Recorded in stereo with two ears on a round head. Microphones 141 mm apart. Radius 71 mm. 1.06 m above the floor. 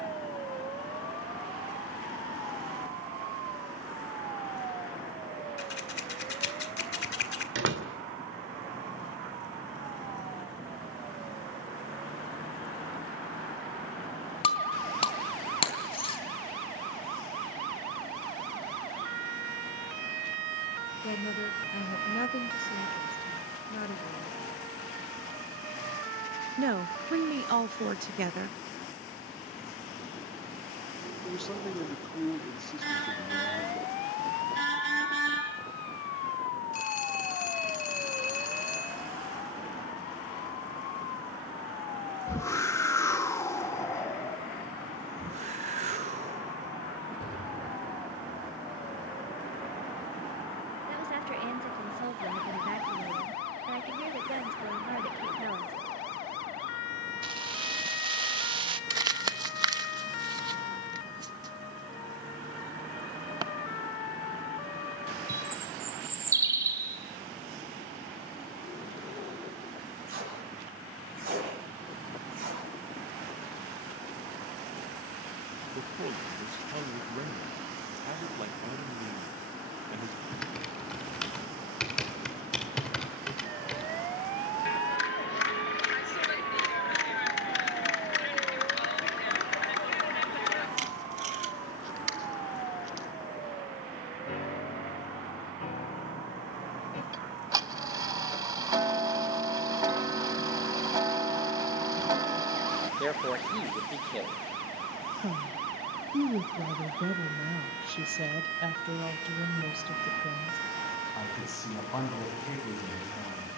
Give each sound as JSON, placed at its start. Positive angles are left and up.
{"t": 5.6, "sound": "scissors", "side_deg": 75, "distance_m": 2.0}
{"t": 7.5, "sound": "a door slam", "side_deg": -85, "distance_m": 2.5}
{"t": 14.4, "sound": "breaking glass", "side_deg": 35, "distance_m": 3.0}
{"t": 21.0, "sound": "a woman speaking", "side_deg": 55, "distance_m": 1.8}
{"t": 26.6, "sound": "a woman speaking", "side_deg": -60, "distance_m": 0.6}
{"t": 31.2, "sound": "a man speaking", "side_deg": 5, "distance_m": 1.9}
{"t": 32.8, "sound": "a car horn", "side_deg": -80, "distance_m": 9.5}
{"t": 36.7, "sound": "a phone ringing", "side_deg": 55, "distance_m": 1.3}
{"t": 42.3, "sound": "a whoosh", "side_deg": 20, "distance_m": 1.5}
{"t": 45.2, "sound": "a whoosh", "side_deg": -45, "distance_m": 1.0}
{"t": 47.2, "sound": "an explosion", "side_deg": 65, "distance_m": 2.0}
{"t": 50.9, "sound": "a woman speaking", "side_deg": -60, "distance_m": 1.0}
{"t": 57.2, "sound": "keys jangling", "side_deg": -30, "distance_m": 0.9}
{"t": 58.9, "sound": "crumpling", "side_deg": -25, "distance_m": 0.9}
{"t": 65.3, "sound": "a bird", "side_deg": -20, "distance_m": 3.0}
{"t": 70.1, "sound": "tape being pulled", "side_deg": -55, "distance_m": 9.0}
{"t": 75.8, "sound": "a man speaking", "side_deg": -50, "distance_m": 1.0}
{"t": 80.3, "sound": "typing on a keyboard", "side_deg": 5, "distance_m": 2.0}
{"t": 84.7, "sound": "a clap", "side_deg": 80, "distance_m": 2.0}
{"t": 90.8, "sound": "tape being pulled", "side_deg": -45, "distance_m": 1.8}
{"t": 94.2, "sound": "a piano", "side_deg": 45, "distance_m": 0.5}
{"t": 97.1, "sound": "ticking", "side_deg": -20, "distance_m": 0.6}
{"t": 103.0, "sound": "a man speaking", "side_deg": 0, "distance_m": 1.0}
{"t": 105.2, "sound": "a woman speaking", "side_deg": -35, "distance_m": 1.4}
{"t": 111.2, "sound": "a man speaking", "side_deg": 25, "distance_m": 7.0}